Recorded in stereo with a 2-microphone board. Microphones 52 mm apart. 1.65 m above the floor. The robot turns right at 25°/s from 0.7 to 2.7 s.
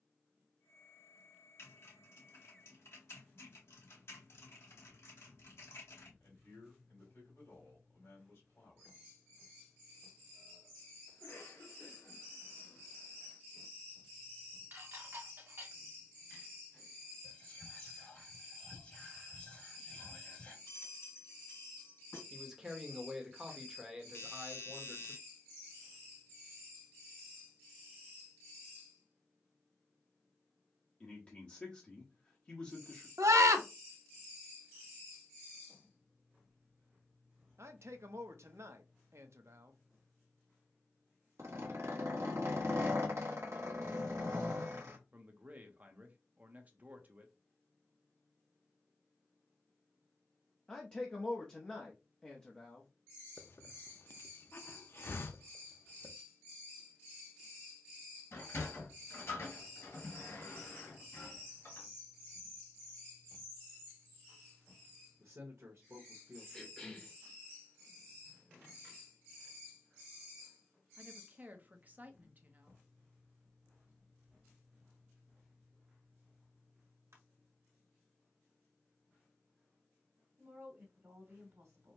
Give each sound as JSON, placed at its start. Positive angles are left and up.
{"t": 1.6, "sound": "typing on a keyboard", "side_deg": 60, "distance_m": 2.5}
{"t": 6.2, "sound": "a man speaking", "side_deg": 70, "distance_m": 2.0}
{"t": 11.1, "sound": "a cough", "side_deg": 75, "distance_m": 1.8}
{"t": 14.7, "sound": "dishes clattering", "side_deg": -45, "distance_m": 1.0}
{"t": 17.2, "sound": "whispering", "side_deg": 20, "distance_m": 1.3}
{"t": 20.7, "sound": "a bell", "side_deg": 55, "distance_m": 3.0}
{"t": 22.3, "sound": "a man speaking", "side_deg": -10, "distance_m": 1.0}
{"t": 24.1, "sound": "a doorbell", "side_deg": 55, "distance_m": 1.0}
{"t": 31.0, "sound": "a man speaking", "side_deg": 25, "distance_m": 1.0}
{"t": 33.2, "sound": "a scream", "side_deg": -75, "distance_m": 0.7}
{"t": 37.6, "sound": "a man speaking", "side_deg": -65, "distance_m": 0.6}
{"t": 41.4, "sound": "a zipper", "side_deg": -70, "distance_m": 1.2}
{"t": 45.1, "sound": "a man speaking", "side_deg": -30, "distance_m": 0.7}
{"t": 50.7, "sound": "a man speaking", "side_deg": 15, "distance_m": 0.6}
{"t": 53.4, "sound": "a hiss", "side_deg": 50, "distance_m": 0.5}
{"t": 58.3, "sound": "a sliding door", "side_deg": 60, "distance_m": 3.0}
{"t": 65.2, "sound": "a man speaking", "side_deg": -60, "distance_m": 1.0}
{"t": 66.5, "sound": "a cough", "side_deg": 15, "distance_m": 1.0}
{"t": 71.0, "sound": "a woman speaking", "side_deg": -35, "distance_m": 0.6}
{"t": 77.1, "sound": "crushing", "side_deg": -70, "distance_m": 1.6}
{"t": 80.4, "sound": "a woman speaking", "side_deg": -70, "distance_m": 1.8}